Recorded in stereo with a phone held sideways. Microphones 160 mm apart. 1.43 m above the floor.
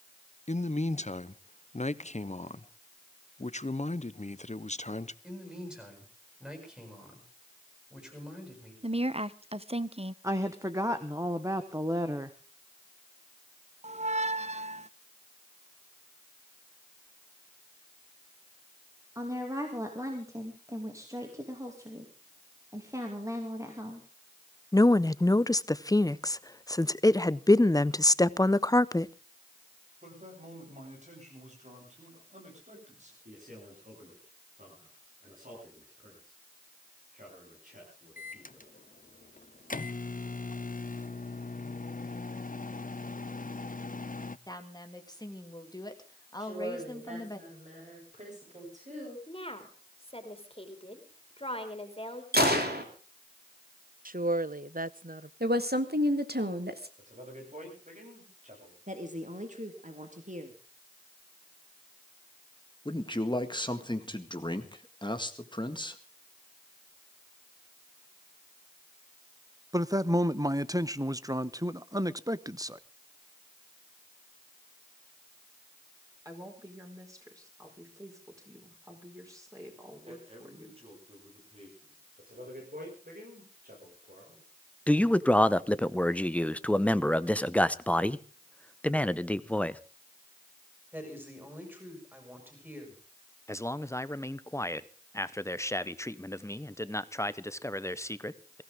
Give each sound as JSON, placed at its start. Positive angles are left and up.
{"t": 0.5, "sound": "a man speaking", "side_deg": 45, "distance_m": 0.7}
{"t": 5.2, "sound": "a man speaking", "side_deg": -5, "distance_m": 7.5}
{"t": 8.8, "sound": "a woman speaking", "side_deg": -40, "distance_m": 0.9}
{"t": 10.2, "sound": "a woman speaking", "side_deg": -20, "distance_m": 1.1}
{"t": 13.8, "sound": "a squeak", "side_deg": -45, "distance_m": 0.6}
{"t": 19.1, "sound": "a woman speaking", "side_deg": -20, "distance_m": 2.5}
{"t": 24.7, "sound": "a woman speaking", "side_deg": 20, "distance_m": 0.5}
{"t": 30.0, "sound": "a man speaking", "side_deg": -45, "distance_m": 9.0}
{"t": 33.2, "sound": "a man speaking", "side_deg": -60, "distance_m": 9.5}
{"t": 38.2, "sound": "a microwave", "side_deg": 60, "distance_m": 0.5}
{"t": 44.5, "sound": "a woman speaking", "side_deg": 25, "distance_m": 2.5}
{"t": 46.4, "sound": "a woman speaking", "side_deg": -45, "distance_m": 9.5}
{"t": 49.3, "sound": "a woman speaking", "side_deg": 35, "distance_m": 3.0}
{"t": 52.3, "sound": "a gunshot", "side_deg": -75, "distance_m": 3.0}
{"t": 54.0, "sound": "a woman speaking", "side_deg": -60, "distance_m": 0.6}
{"t": 55.4, "sound": "a woman speaking", "side_deg": -80, "distance_m": 2.0}
{"t": 57.0, "sound": "a man speaking", "side_deg": -50, "distance_m": 9.0}
{"t": 58.9, "sound": "a woman speaking", "side_deg": -50, "distance_m": 2.0}
{"t": 62.9, "sound": "a man speaking", "side_deg": 30, "distance_m": 1.8}
{"t": 69.7, "sound": "a man speaking", "side_deg": -20, "distance_m": 0.7}
{"t": 76.2, "sound": "a woman speaking", "side_deg": -20, "distance_m": 5.0}
{"t": 80.1, "sound": "a man speaking", "side_deg": -40, "distance_m": 9.0}
{"t": 82.2, "sound": "a man speaking", "side_deg": -65, "distance_m": 6.0}
{"t": 84.9, "sound": "a man speaking", "side_deg": 10, "distance_m": 0.8}
{"t": 90.9, "sound": "a woman speaking", "side_deg": -10, "distance_m": 5.5}
{"t": 93.5, "sound": "a man speaking", "side_deg": 20, "distance_m": 0.9}